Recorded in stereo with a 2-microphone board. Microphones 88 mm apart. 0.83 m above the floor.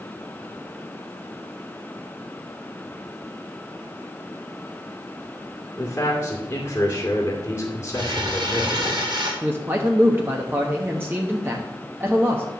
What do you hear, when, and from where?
5.8 s a man speaking: 20° left (ahead or behind), 1.9 m
7.9 s crumpling: 55° right (ahead or behind), 3 m
9.4 s a man speaking: 25° right (ahead or behind), 1.0 m